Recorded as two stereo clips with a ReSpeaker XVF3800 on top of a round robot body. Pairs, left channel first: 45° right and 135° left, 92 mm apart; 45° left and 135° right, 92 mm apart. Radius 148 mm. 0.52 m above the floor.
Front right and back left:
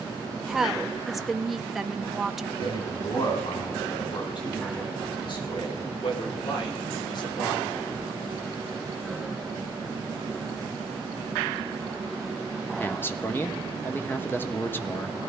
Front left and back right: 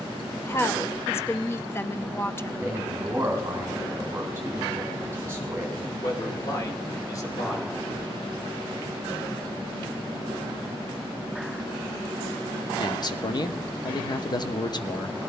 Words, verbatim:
Hell is beneath them in water. Then glorify the virtue and spread. Whether light be supplied. And Sophronia, I think half a dozen words more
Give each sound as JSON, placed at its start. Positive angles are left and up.
{"t": 0.5, "sound": "a woman speaking", "azimuth_deg": 50, "distance_m": 0.7}
{"t": 2.6, "sound": "a man speaking", "azimuth_deg": -70, "distance_m": 2.5}
{"t": 6.0, "sound": "a man speaking", "azimuth_deg": -10, "distance_m": 2.5}
{"t": 12.8, "sound": "a man speaking", "azimuth_deg": 20, "distance_m": 1.1}